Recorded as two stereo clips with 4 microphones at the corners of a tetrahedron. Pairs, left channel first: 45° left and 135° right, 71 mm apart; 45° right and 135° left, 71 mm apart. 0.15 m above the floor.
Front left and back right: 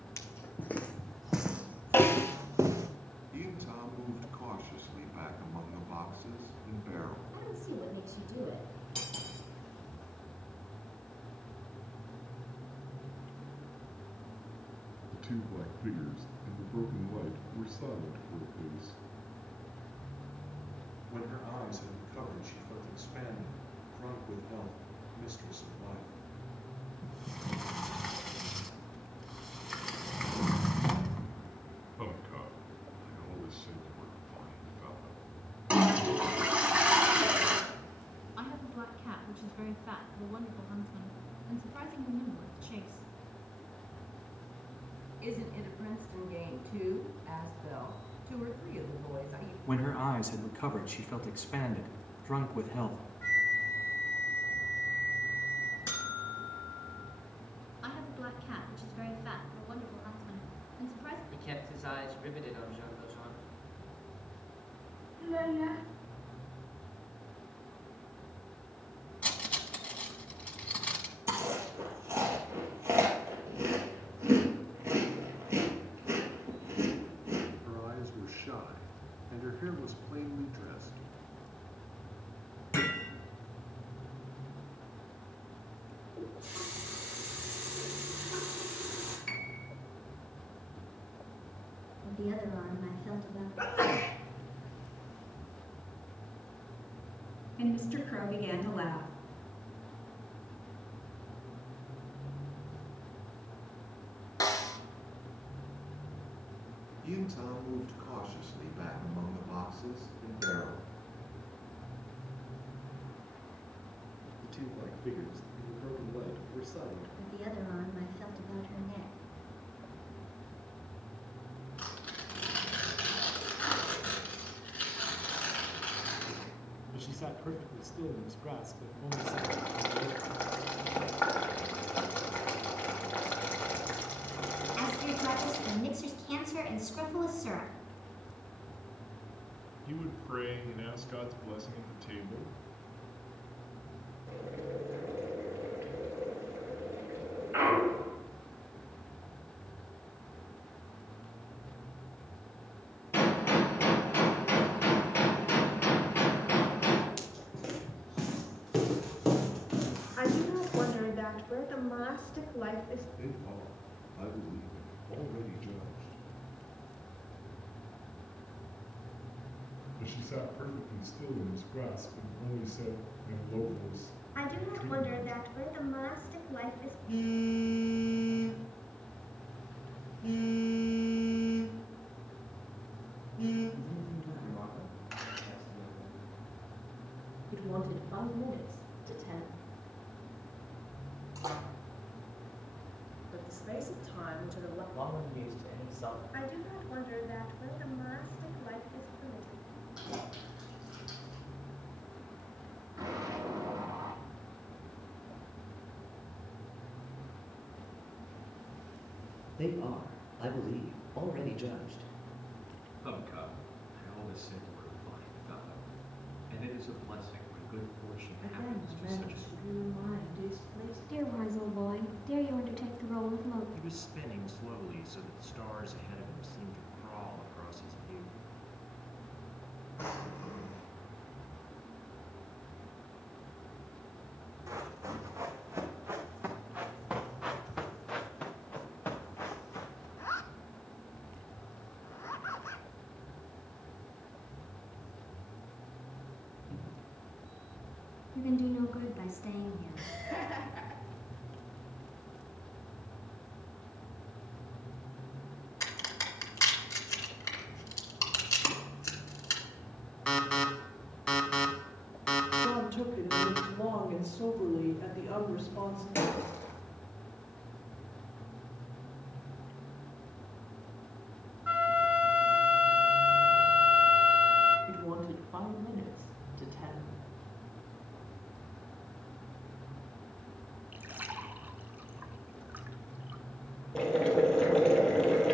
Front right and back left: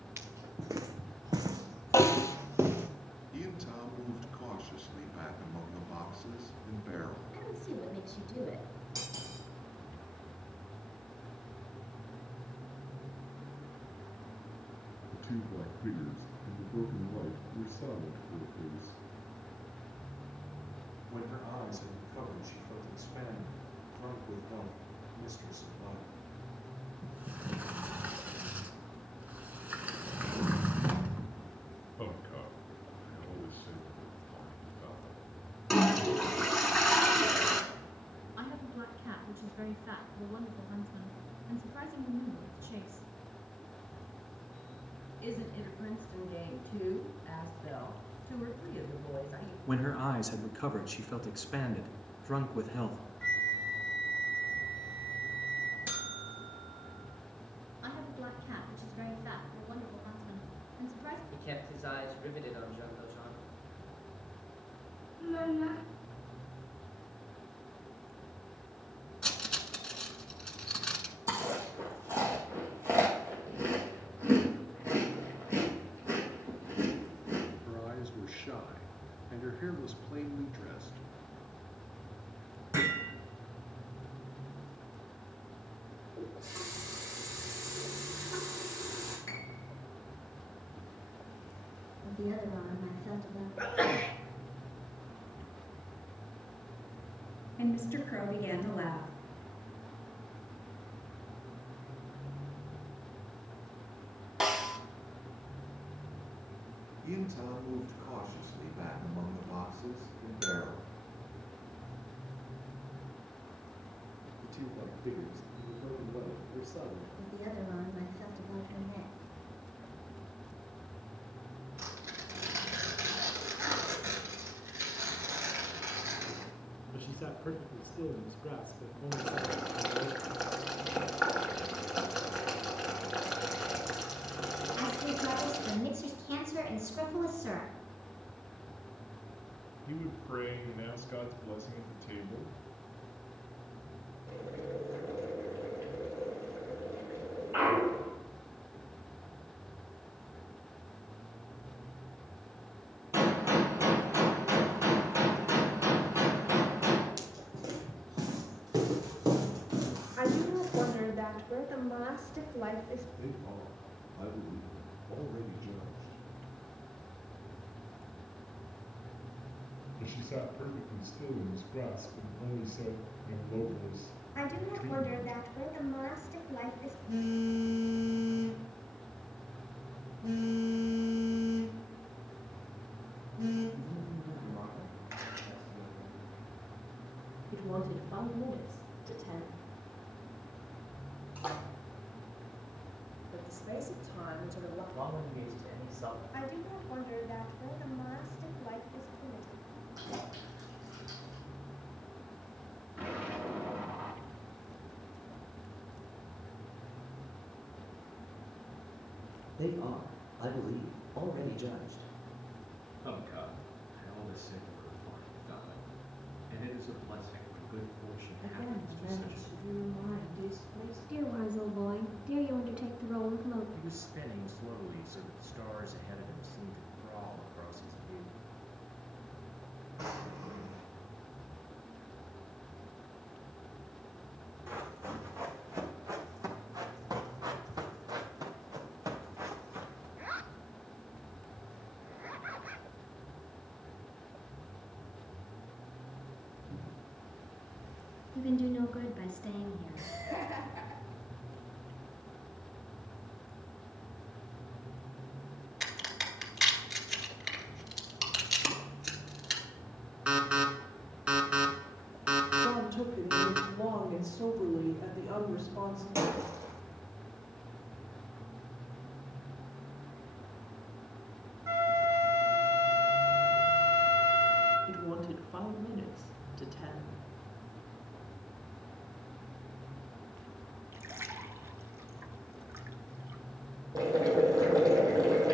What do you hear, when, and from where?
0.2 s footsteps: 85° left, 0.8 m; by 2.9 s 170° right, 1.1 m
1.9 s a snare drum: 5° right, 0.6 m
3.3 s a man speaking: 150° right, 1.4 m
7.3 s a woman speaking: 130° right, 2 m
8.9 s cutlery clinking: 125° left, 4 m
15.1 s a man speaking: 70° right, 1.3 m
21.1 s a man speaking: 150° left, 3 m
27.0 s a sliding door: 125° left, 0.9 m
32.0 s a man speaking: 70° right, 1.2 m
35.7 s a toilet flushing: 130° right, 1.6 m
38.4 s a woman speaking: 160° left, 1.3 m
45.2 s a woman speaking: 90° right, 1.3 m
49.7 s a man speaking: 35° left, 1.1 m
53.2 s a flute: 25° left, 1.7 m
55.9 s a buzzer: 85° left, 2 m
57.8 s a woman speaking: 140° left, 2.5 m
61.3 s a man speaking: 10° right, 1.8 m
65.2 s a child speaking: 115° right, 0.8 m
69.2 s cutlery clinking: 15° left, 0.9 m
71.3 s chewing: 175° left, 2 m
77.7 s a man speaking: 150° right, 1.4 m
82.7 s hammering: 95° left, 4.5 m
86.2 s a running tap: 155° left, 3.5 m
89.3 s a piano: 20° right, 1.7 m
92.0 s a woman speaking: 150° left, 3 m
93.6 s a sneeze: 20° left, 1.6 m
97.6 s a woman speaking: 10° right, 2.0 m
104.4 s a snare drum: 55° left, 1.1 m
107.0 s a man speaking: 145° left, 2 m
110.4 s a bell: 145° right, 0.6 m
114.4 s a man speaking: 135° left, 2 m
117.2 s a woman speaking: 140° left, 2.5 m
121.8 s tearing paper: 105° left, 1.6 m
126.9 s a man speaking: 50° right, 1.2 m
129.1 s boiling: 55° left, 1.5 m
134.8 s a woman speaking: 140° left, 1.9 m
139.9 s a man speaking: 55° right, 1.3 m
144.3 s boiling: 175° left, 3.5 m
147.5 s a clunk: straight behind, 3.5 m
153.1 s a gunshot: 95° left, 1.8 m
157.2 s footsteps: 130° left, 2.5 m
160.2 s a woman speaking: 110° left, 2.5 m
163.2 s a man speaking: 120° left, 3.5 m
170.0 s a man speaking: 15° left, 2 m
174.3 s a woman speaking: 5° right, 2 m
177.1 s a phone buzzing: 110° left, 3.5 m
183.8 s a man speaking: 130° left, 5 m
185.1 s a camera shutter: 130° left, 2 m
187.5 s a woman speaking: 170° left, 3 m
191.3 s a splash: 160° right, 2.5 m
193.3 s a woman speaking: 145° left, 2.5 m
194.9 s a man speaking: 100° left, 5 m
196.3 s a woman speaking: straight ahead, 2 m
199.9 s keys jangling: 145° left, 4.5 m
203.0 s an explosion: 165° right, 2.5 m
209.6 s a man speaking: 140° left, 3 m
213.0 s a man speaking: 155° left, 2 m
218.4 s a woman speaking: 170° left, 2 m
221.1 s a woman speaking: 105° left, 1.5 m
223.7 s a man speaking: 130° left, 1.6 m
230.0 s a drawer: 100° left, 2.5 m
234.7 s running footsteps: 175° right, 3.5 m; by 240.1 s 85° left, 2.5 m
240.2 s a zipper: 80° left, 0.5 m
246.7 s a cupboard door: 125° left, 3.5 m
248.3 s a woman speaking: 20° left, 1.6 m
250.0 s laughter: 120° left, 2.5 m
255.8 s a crack: 50° left, 1.9 m
260.3 s an alarm: 95° left, 1.2 m
262.6 s a woman speaking: 100° left, 4 m
266.1 s breaking glass: 95° left, 1.5 m
271.7 s a flute: 165° left, 1.1 m
274.9 s a woman speaking: 140° right, 1.3 m
280.9 s a splash: 170° left, 0.6 m
283.9 s boiling: 120° left, 2 m